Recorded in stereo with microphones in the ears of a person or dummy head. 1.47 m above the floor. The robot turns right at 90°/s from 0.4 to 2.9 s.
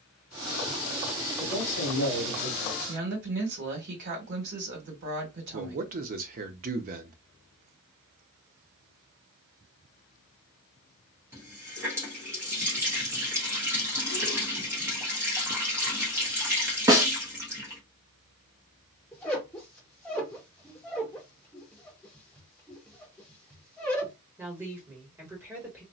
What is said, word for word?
Beyond the peninsula, he caught glimpses of the broad Potomac. Well, what does his hair do then? Now leave me and prepare the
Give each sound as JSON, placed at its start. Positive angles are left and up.
{"t": 1.4, "sound": "a man speaking", "azimuth_deg": 35, "distance_m": 1.8}
{"t": 2.9, "sound": "a woman speaking", "side_deg": -55, "distance_m": 1.6}
{"t": 5.5, "sound": "a man speaking", "side_deg": -40, "distance_m": 0.6}
{"t": 11.3, "sound": "a running tap", "side_deg": -10, "distance_m": 1.2}
{"t": 16.9, "sound": "a snare drum", "side_deg": -15, "distance_m": 0.6}
{"t": 19.1, "sound": "a squeak", "side_deg": 5, "distance_m": 0.5}
{"t": 24.4, "sound": "a woman speaking", "side_deg": -10, "distance_m": 1.7}